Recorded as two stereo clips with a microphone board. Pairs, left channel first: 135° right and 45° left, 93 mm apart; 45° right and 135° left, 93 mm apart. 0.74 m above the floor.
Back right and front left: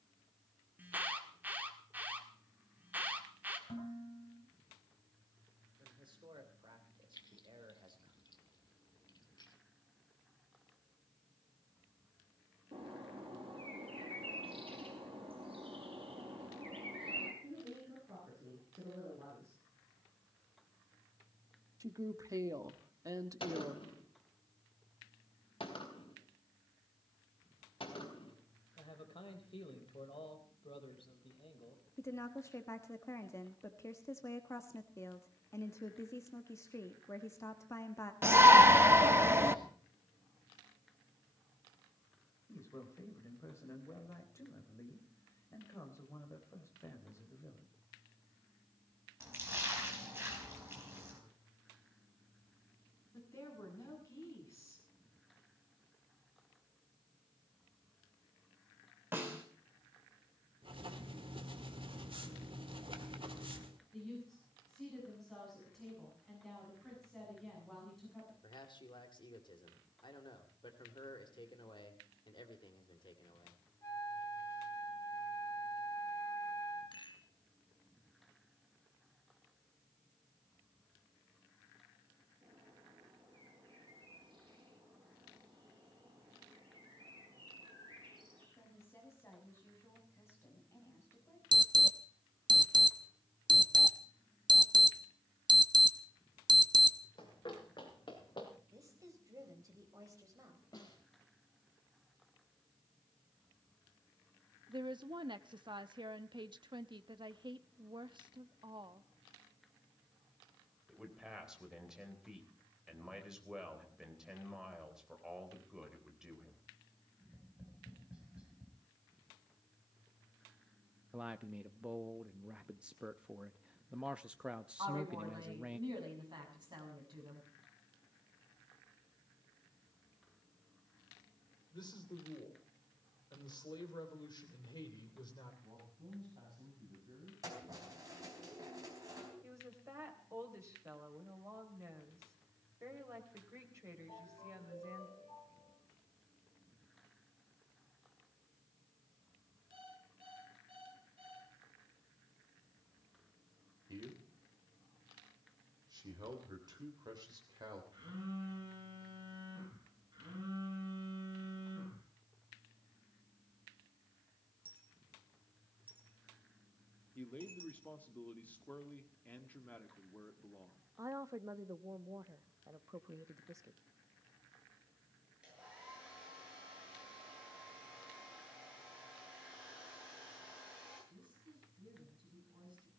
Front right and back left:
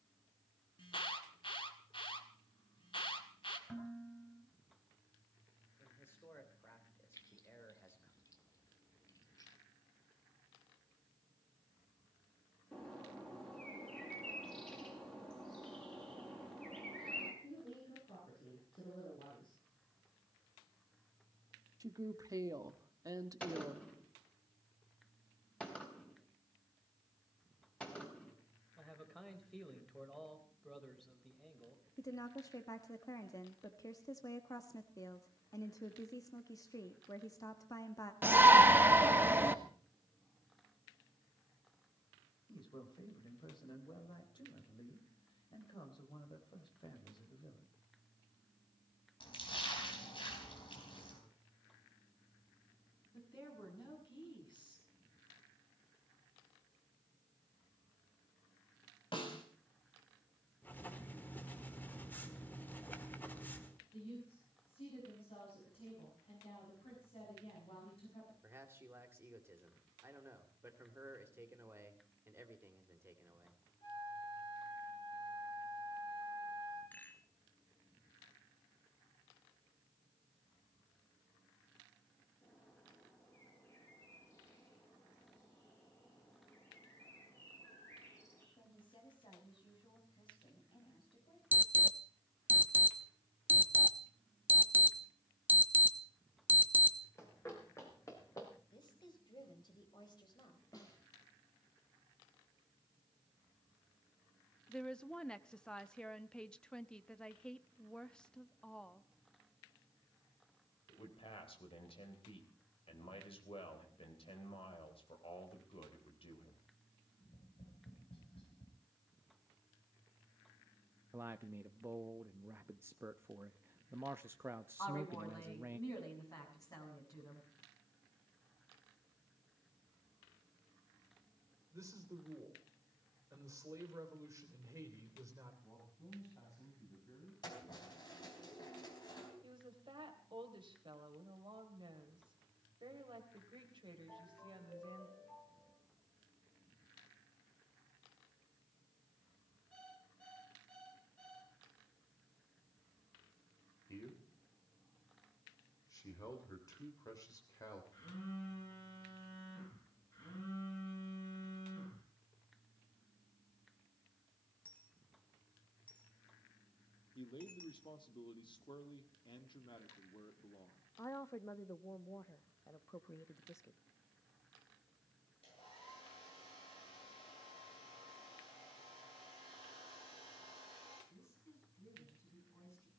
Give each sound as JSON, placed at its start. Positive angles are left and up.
{"t": 0.8, "sound": "an alarm", "azimuth_deg": -25, "distance_m": 1.7}
{"t": 3.7, "sound": "dishes clattering", "azimuth_deg": -120, "distance_m": 7.0}
{"t": 5.8, "sound": "a man speaking", "azimuth_deg": 20, "distance_m": 3.5}
{"t": 7.1, "sound": "keys jangling", "azimuth_deg": -95, "distance_m": 1.5}
{"t": 12.7, "sound": "a bird", "azimuth_deg": 35, "distance_m": 4.5}
{"t": 17.4, "sound": "a woman speaking", "azimuth_deg": -15, "distance_m": 9.0}
{"t": 21.8, "sound": "a woman speaking", "azimuth_deg": 90, "distance_m": 1.2}
{"t": 23.4, "sound": "a gunshot", "azimuth_deg": -120, "distance_m": 4.0}
{"t": 28.8, "sound": "a man speaking", "azimuth_deg": -130, "distance_m": 3.5}
{"t": 32.0, "sound": "a woman speaking", "azimuth_deg": -85, "distance_m": 1.3}
{"t": 38.2, "sound": "a shout", "azimuth_deg": 85, "distance_m": 1.2}
{"t": 42.5, "sound": "a man speaking", "azimuth_deg": -75, "distance_m": 3.5}
{"t": 49.2, "sound": "a splash", "azimuth_deg": -20, "distance_m": 4.5}
{"t": 53.1, "sound": "a woman speaking", "azimuth_deg": -80, "distance_m": 8.5}
{"t": 59.1, "sound": "a snare drum", "azimuth_deg": -20, "distance_m": 3.5}
{"t": 60.6, "sound": "writing", "azimuth_deg": 25, "distance_m": 1.3}
{"t": 63.9, "sound": "a woman speaking", "azimuth_deg": -50, "distance_m": 7.0}
{"t": 68.4, "sound": "a man speaking", "azimuth_deg": -160, "distance_m": 2.5}
{"t": 73.8, "sound": "a flute", "azimuth_deg": -70, "distance_m": 8.0}
{"t": 76.9, "sound": "a rattle", "azimuth_deg": -115, "distance_m": 1.4}
{"t": 82.4, "sound": "a bird", "azimuth_deg": 10, "distance_m": 7.0}
{"t": 88.6, "sound": "a woman speaking", "azimuth_deg": -75, "distance_m": 6.5}
{"t": 91.5, "sound": "an alarm", "azimuth_deg": 70, "distance_m": 0.8}
{"t": 97.2, "sound": "running footsteps", "azimuth_deg": -105, "distance_m": 5.5}
{"t": 98.7, "sound": "a woman speaking", "azimuth_deg": -5, "distance_m": 4.0}
{"t": 100.7, "sound": "a snare drum", "azimuth_deg": -90, "distance_m": 5.0}
{"t": 104.7, "sound": "a woman speaking", "azimuth_deg": 35, "distance_m": 0.8}
{"t": 110.9, "sound": "a man speaking", "azimuth_deg": -40, "distance_m": 3.5}
{"t": 117.2, "sound": "tapping", "azimuth_deg": -35, "distance_m": 4.5}
{"t": 121.1, "sound": "a man speaking", "azimuth_deg": 110, "distance_m": 0.5}
{"t": 124.8, "sound": "a woman speaking", "azimuth_deg": 5, "distance_m": 6.0}
{"t": 131.7, "sound": "a man speaking", "azimuth_deg": -165, "distance_m": 3.0}
{"t": 135.6, "sound": "a man speaking", "azimuth_deg": 10, "distance_m": 6.5}
{"t": 137.4, "sound": "keys jangling", "azimuth_deg": -5, "distance_m": 4.5}
{"t": 139.4, "sound": "a woman speaking", "azimuth_deg": 105, "distance_m": 3.0}
{"t": 144.1, "sound": "a ringtone", "azimuth_deg": -120, "distance_m": 7.5}
{"t": 149.7, "sound": "an alarm clock", "azimuth_deg": 30, "distance_m": 5.0}
{"t": 153.9, "sound": "a man speaking", "azimuth_deg": 5, "distance_m": 3.0}
{"t": 157.9, "sound": "a phone buzzing", "azimuth_deg": 0, "distance_m": 9.5}
{"t": 164.7, "sound": "a dropped coin", "azimuth_deg": 30, "distance_m": 1.7}
{"t": 167.2, "sound": "a man speaking", "azimuth_deg": -65, "distance_m": 1.6}
{"t": 171.0, "sound": "a woman speaking", "azimuth_deg": 5, "distance_m": 0.8}
{"t": 175.4, "sound": "a hair dryer", "azimuth_deg": -35, "distance_m": 9.5}
{"t": 181.1, "sound": "a woman speaking", "azimuth_deg": 15, "distance_m": 8.5}